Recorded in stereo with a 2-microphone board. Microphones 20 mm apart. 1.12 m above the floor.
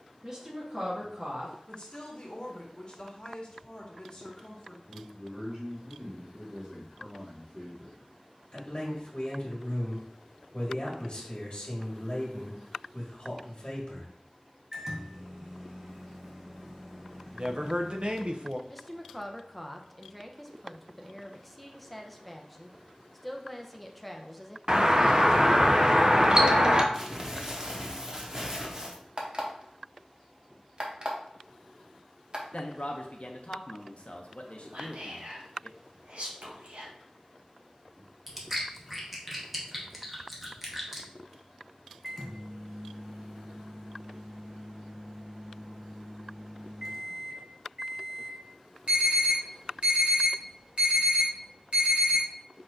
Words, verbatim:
Mister Micawber coughed. But still the orbit, which the highest part of its circumference. With the Virgin Queen, it was a prime favorite. At length we entered a room where the atmosphere seemed laden with hot vapor. Never heard the name before. Mister Micawber coughed and drank his punch with an air of exceeding satisfaction, still glancing at Travers as if... Then the robbers began to talk among themselves what they should do with him. Estudia.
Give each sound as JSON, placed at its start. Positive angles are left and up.
{"t": 0.2, "sound": "a woman speaking", "side_deg": -25, "distance_m": 1.4}
{"t": 1.7, "sound": "a woman speaking", "side_deg": 40, "distance_m": 1.3}
{"t": 4.9, "sound": "a man speaking", "side_deg": -35, "distance_m": 2.0}
{"t": 8.5, "sound": "a man speaking", "side_deg": 40, "distance_m": 1.6}
{"t": 14.7, "sound": "a microwave", "side_deg": -20, "distance_m": 1.1}
{"t": 17.3, "sound": "a man speaking", "side_deg": -45, "distance_m": 0.6}
{"t": 18.7, "sound": "a woman speaking", "side_deg": 5, "distance_m": 0.6}
{"t": 24.7, "sound": "a doorbell", "side_deg": -35, "distance_m": 0.6}
{"t": 26.9, "sound": "crumpling", "side_deg": -30, "distance_m": 0.8}
{"t": 29.2, "sound": "an alarm clock", "side_deg": -45, "distance_m": 0.9}
{"t": 32.5, "sound": "a man speaking", "side_deg": 70, "distance_m": 0.5}
{"t": 34.7, "sound": "whispering", "side_deg": -70, "distance_m": 1.1}
{"t": 38.3, "sound": "chewing", "side_deg": -10, "distance_m": 0.9}
{"t": 42.0, "sound": "a microwave", "side_deg": -15, "distance_m": 1.1}
{"t": 48.9, "sound": "an alarm", "side_deg": -55, "distance_m": 2.5}